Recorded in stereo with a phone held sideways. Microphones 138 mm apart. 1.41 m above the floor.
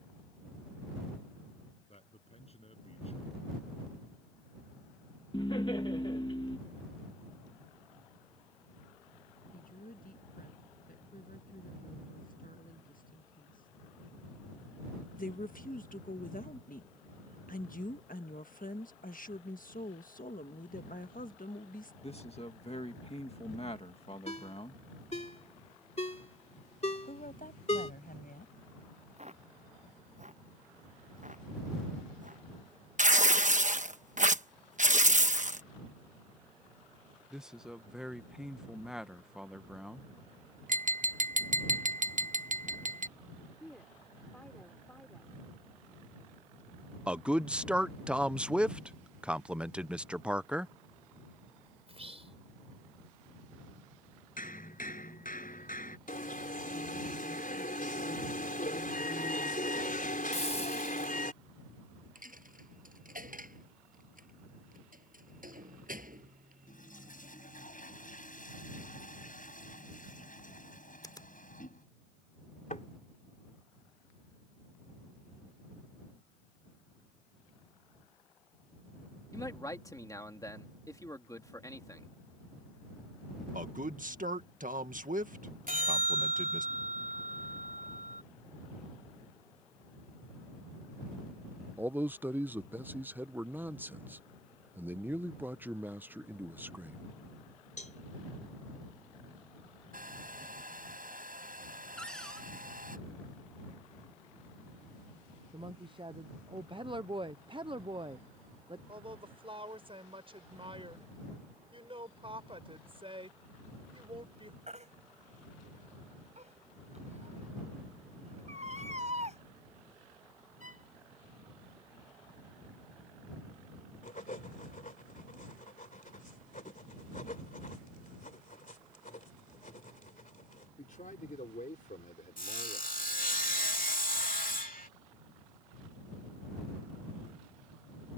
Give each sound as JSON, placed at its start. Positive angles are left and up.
{"t": 1.9, "sound": "a man speaking", "side_deg": 45}
{"t": 5.3, "sound": "laughter", "side_deg": 35}
{"t": 9.5, "sound": "a woman speaking", "side_deg": 85}
{"t": 15.1, "sound": "a woman speaking", "side_deg": 80}
{"t": 22.0, "sound": "a man speaking", "side_deg": 50}
{"t": 24.3, "sound": "a ringtone", "side_deg": 50}
{"t": 27.1, "sound": "a woman speaking", "side_deg": 85}
{"t": 29.2, "sound": "footsteps", "side_deg": -55}
{"t": 33.0, "sound": "tearing paper", "side_deg": -60}
{"t": 37.3, "sound": "a man speaking", "side_deg": -5}
{"t": 40.7, "sound": "tapping", "side_deg": -65}
{"t": 43.6, "sound": "a woman speaking", "side_deg": 5}
{"t": 47.1, "sound": "a man speaking", "side_deg": -5}
{"t": 51.9, "sound": "whispering", "side_deg": -45}
{"t": 54.4, "sound": "hammering", "side_deg": 75}
{"t": 56.1, "sound": "an alarm", "side_deg": 80}
{"t": 60.3, "sound": "a hiss", "side_deg": 50}
{"t": 62.1, "sound": "a dropped coin", "side_deg": -80}
{"t": 66.7, "sound": "a toilet flushing", "side_deg": 70}
{"t": 71.0, "sound": "a finger snap", "side_deg": 30}
{"t": 72.7, "sound": "knocking", "side_deg": 65}
{"t": 79.3, "sound": "a man speaking", "side_deg": 25}
{"t": 83.5, "sound": "a man speaking", "side_deg": -75}
{"t": 85.7, "sound": "a bell", "side_deg": -80}
{"t": 91.8, "sound": "a man speaking", "side_deg": -15}
{"t": 97.8, "sound": "a cowbell", "side_deg": 60}
{"t": 99.9, "sound": "a hair dryer", "side_deg": -85}
{"t": 102.0, "sound": "a cupboard door", "side_deg": 5}
{"t": 105.5, "sound": "a woman speaking", "side_deg": -35}
{"t": 108.9, "sound": "a woman speaking", "side_deg": -40}
{"t": 114.7, "sound": "a baby crying", "side_deg": -55}
{"t": 120.6, "sound": "a violin", "side_deg": -65}
{"t": 124.0, "sound": "writing", "side_deg": 70}
{"t": 130.8, "sound": "a man speaking", "side_deg": 75}
{"t": 132.4, "sound": "sawing", "side_deg": 80}